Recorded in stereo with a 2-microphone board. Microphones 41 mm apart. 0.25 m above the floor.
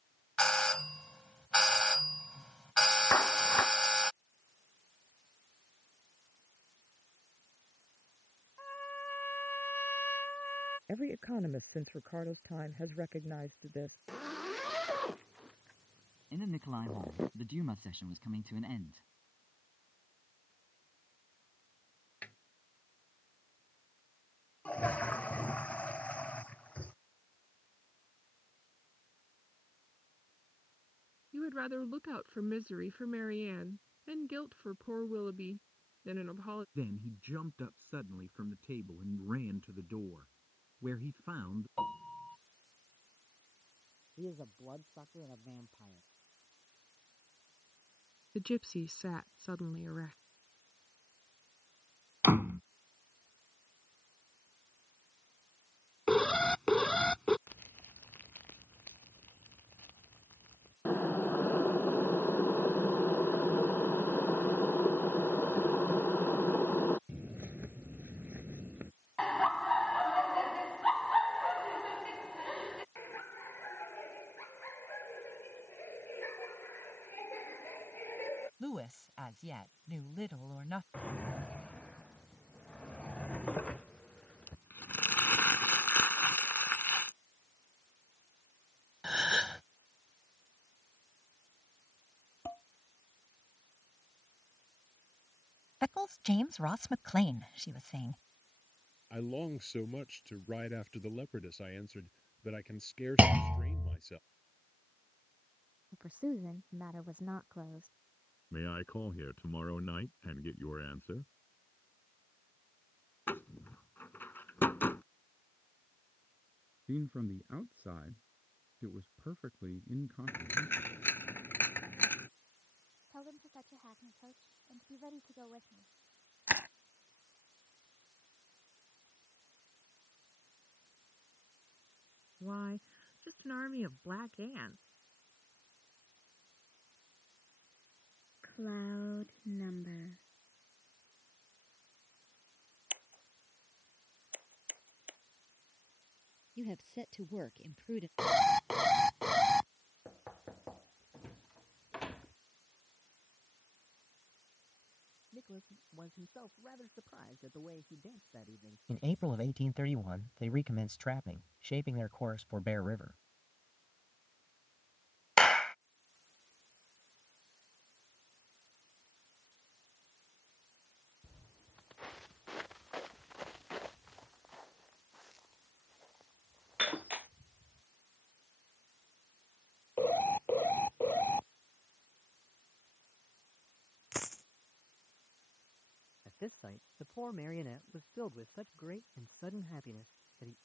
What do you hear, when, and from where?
0.4 s a doorbell: 25° left (ahead or behind)
3.1 s a clap: 65° left (ahead or behind)
8.6 s a trumpet: 45° left (ahead or behind)
10.9 s a woman speaking: 60° right (ahead or behind)
14.1 s a zipper: 10° right (ahead or behind)
16.3 s a man speaking: 40° right (ahead or behind)
22.2 s a snare drum: 50° left (ahead or behind)
24.6 s a toilet flushing: 40° left (ahead or behind)
31.3 s a woman speaking: 40° right (ahead or behind)
36.8 s a man speaking: 60° right (ahead or behind)
41.8 s a piano: 30° left (ahead or behind)
44.2 s a man speaking: 20° right (ahead or behind)
48.4 s a woman speaking: 25° left (ahead or behind)
52.2 s a door slam: 60° right (ahead or behind)
56.1 s an alarm: 25° left (ahead or behind)
57.5 s crumpling: 50° left (ahead or behind)
60.9 s boiling: 50° left (ahead or behind)
67.1 s a bird: 50° right (ahead or behind)
69.2 s laughter: 30° left (ahead or behind)
73.0 s laughter: 70° left (ahead or behind)
78.6 s a woman speaking: 5° left (ahead or behind)
80.9 s a drawer: 35° left (ahead or behind)
83.6 s crumpling: 55° left (ahead or behind)
89.0 s a gasp: 20° right (ahead or behind)
92.5 s dishes clattering: 80° left
95.8 s a woman speaking: 20° left (ahead or behind)
99.1 s a man speaking: 15° left (ahead or behind)
103.2 s a clunk: 40° right (ahead or behind)
105.9 s a woman speaking: 35° right (ahead or behind)
108.5 s a man speaking: 65° left (ahead or behind)
113.3 s a door slam: 65° left (ahead or behind)
116.9 s a man speaking: 40° right (ahead or behind)
120.3 s a dropped coin: 70° left (ahead or behind)
123.1 s a woman speaking: 30° right (ahead or behind)
126.5 s crushing: 45° right (ahead or behind)
132.4 s a woman speaking: 45° right (ahead or behind)
138.4 s a woman speaking: 55° left (ahead or behind)
142.9 s scissors: 35° right (ahead or behind)
146.6 s a woman speaking: 15° left (ahead or behind)
148.2 s an alarm: centre (ahead or behind)
150.1 s knocking: 25° left (ahead or behind)
155.3 s a man speaking: 25° left (ahead or behind)
158.9 s a man speaking: 25° left (ahead or behind)
165.4 s a clap: 20° left (ahead or behind)
171.2 s footsteps: 50° left (ahead or behind); by 177.8 s centre (ahead or behind)
176.8 s breaking glass: 30° right (ahead or behind)
180.0 s an alarm: 55° left (ahead or behind)
184.1 s a dropped coin: 10° right (ahead or behind)
186.2 s a man speaking: 50° left (ahead or behind)